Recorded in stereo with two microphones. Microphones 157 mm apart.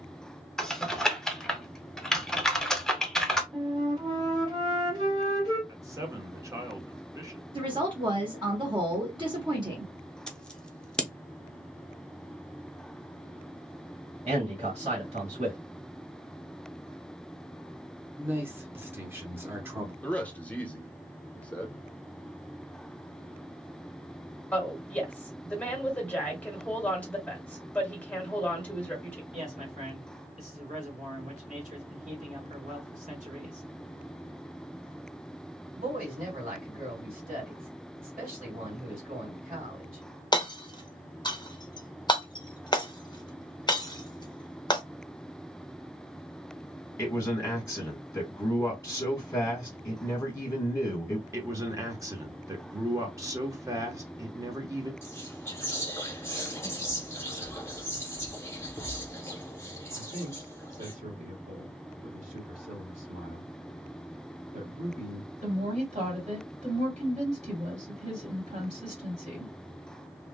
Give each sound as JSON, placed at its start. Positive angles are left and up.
{"t": 0.6, "sound": "typing on a keyboard", "side_deg": 5, "distance_m": 0.6}
{"t": 3.5, "sound": "a flute", "side_deg": -30, "distance_m": 1.6}
{"t": 5.7, "sound": "a man speaking", "side_deg": -20, "distance_m": 0.9}
{"t": 7.5, "sound": "a woman speaking", "side_deg": -30, "distance_m": 1.0}
{"t": 10.3, "sound": "scissors", "side_deg": 5, "distance_m": 0.6}
{"t": 14.2, "sound": "a man speaking", "side_deg": -45, "distance_m": 1.2}
{"t": 18.2, "sound": "a man speaking", "side_deg": -15, "distance_m": 0.8}
{"t": 20.0, "sound": "a man speaking", "side_deg": 10, "distance_m": 0.9}
{"t": 24.5, "sound": "a woman speaking", "side_deg": 10, "distance_m": 1.5}
{"t": 29.3, "sound": "a man speaking", "side_deg": -55, "distance_m": 2.5}
{"t": 35.8, "sound": "a woman speaking", "side_deg": -65, "distance_m": 2.0}
{"t": 40.3, "sound": "hammering", "side_deg": 30, "distance_m": 0.5}
{"t": 47.0, "sound": "a man speaking", "side_deg": 20, "distance_m": 1.2}
{"t": 51.3, "sound": "a man speaking", "side_deg": -20, "distance_m": 0.9}
{"t": 55.0, "sound": "whispering", "side_deg": 15, "distance_m": 0.8}
{"t": 60.0, "sound": "a man speaking", "side_deg": -55, "distance_m": 1.9}
{"t": 65.4, "sound": "a woman speaking", "side_deg": -45, "distance_m": 1.9}